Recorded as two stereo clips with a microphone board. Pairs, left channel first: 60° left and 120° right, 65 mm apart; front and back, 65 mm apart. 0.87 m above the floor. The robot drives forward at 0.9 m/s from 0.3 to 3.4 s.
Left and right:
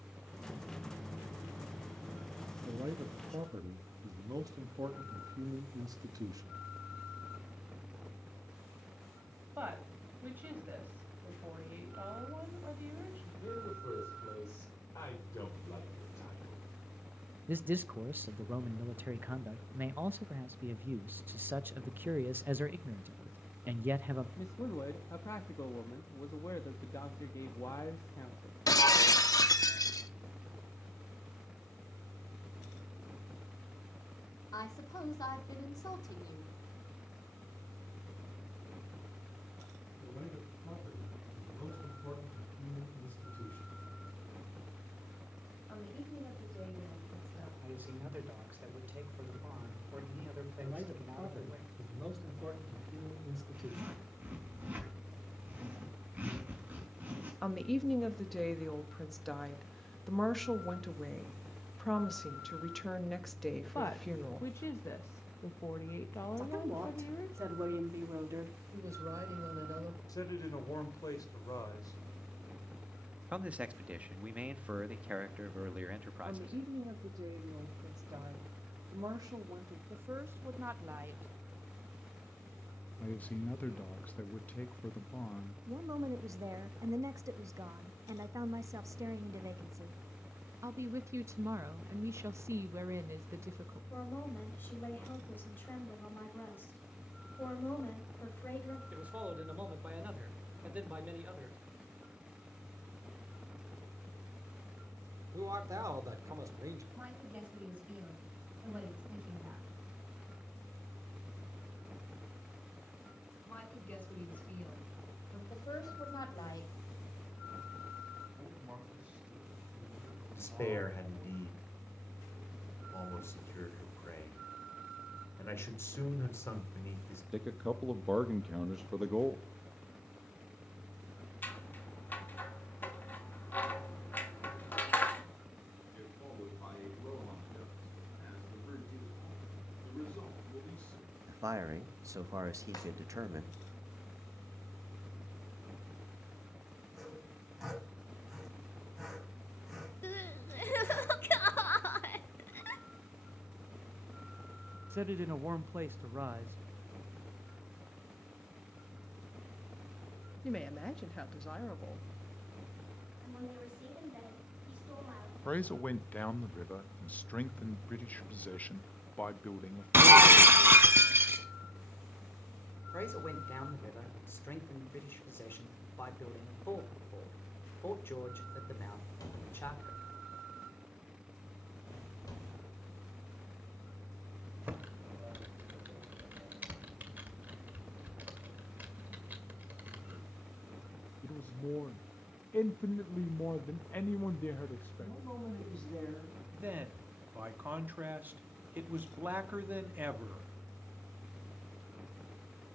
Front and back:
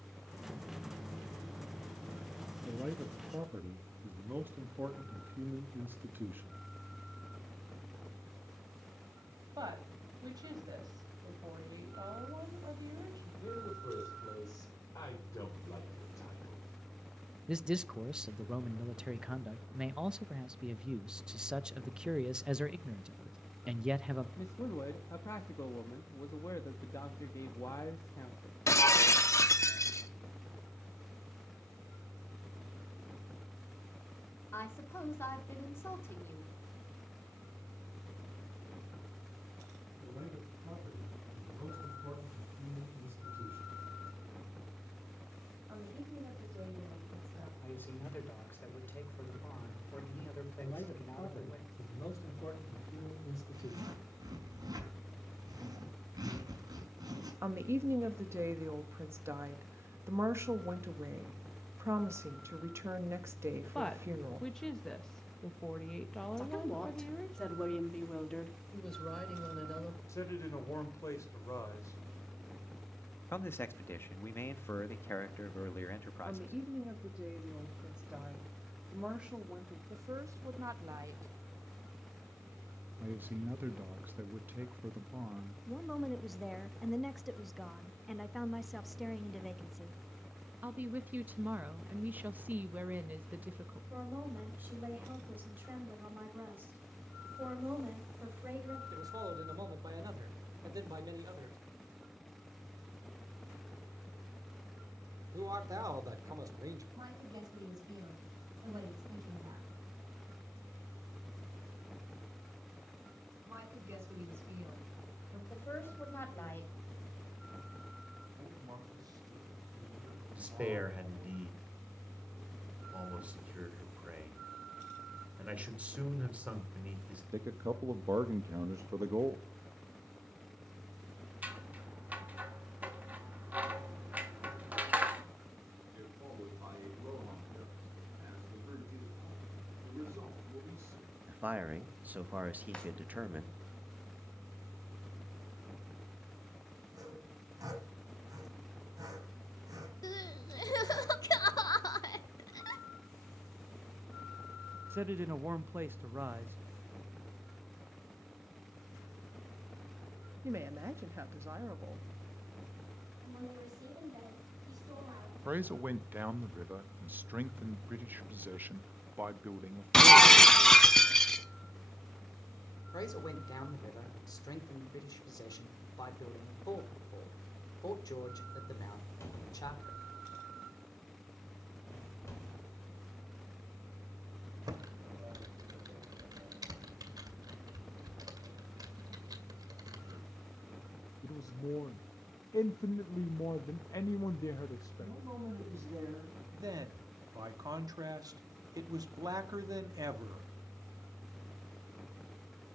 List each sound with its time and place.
2.6 s a man speaking: 85° right, 1.0 m; by 6.6 s 125° right, 1.1 m
9.6 s a woman speaking: straight behind, 4.5 m
13.4 s a man speaking: 30° left, 3.5 m
17.5 s a man speaking: 115° right, 0.6 m
24.4 s a man speaking: 30° left, 1.1 m
28.7 s breaking glass: 40° left, 1.0 m
34.5 s a woman speaking: 50° left, 2.5 m
40.0 s a man speaking: 125° left, 8.5 m
45.7 s a woman speaking: 130° left, 5 m
47.6 s a man speaking: 55° right, 4 m
50.6 s a man speaking: 30° right, 3 m
53.5 s a zipper: 175° left, 5 m
57.4 s a woman speaking: 145° left, 1.4 m
63.8 s a woman speaking: 80° left, 0.9 m
66.4 s a woman speaking: 80° right, 2 m
68.7 s a woman speaking: 80° right, 3 m
70.1 s a man speaking: 40° left, 3 m
73.3 s a man speaking: 50° right, 1.0 m
76.2 s a woman speaking: 105° right, 1.5 m
79.9 s a woman speaking: 165° right, 1.0 m
83.0 s a man speaking: 125° left, 0.7 m
85.7 s a woman speaking: 90° right, 1.0 m
90.6 s a woman speaking: 130° right, 0.7 m
93.9 s a woman speaking: 120° left, 5 m
98.9 s a man speaking: 175° left, 2.5 m
105.3 s a man speaking: 155° right, 2 m
106.9 s a woman speaking: 175° left, 6 m
113.5 s a woman speaking: 130° left, 8 m
115.5 s a woman speaking: 55° left, 4 m
118.4 s a man speaking: 170° left, 6.5 m
120.3 s a man speaking: 110° left, 2 m
127.3 s a man speaking: 160° left, 0.6 m
131.4 s scissors: 120° left, 1.9 m
135.9 s a man speaking: 120° left, 6.5 m
141.3 s a man speaking: 125° right, 1.0 m
142.7 s a drawer: 75° left, 2.5 m
146.9 s sawing: 155° left, 6.5 m
150.0 s crying: 5° left, 0.7 m
154.9 s a man speaking: 150° right, 0.6 m
160.4 s a woman speaking: 140° left, 1.0 m
163.2 s a woman speaking: straight behind, 6 m
165.4 s a man speaking: 125° left, 0.6 m
169.9 s breaking glass: 80° right, 1.1 m
172.9 s a man speaking: 5° left, 2.5 m
179.2 s a cupboard door: 45° left, 3.5 m
184.7 s typing on a keyboard: 175° left, 2.0 m
191.2 s a man speaking: 5° left, 0.5 m
195.0 s a woman speaking: 135° left, 7.5 m
196.5 s a man speaking: straight behind, 1.4 m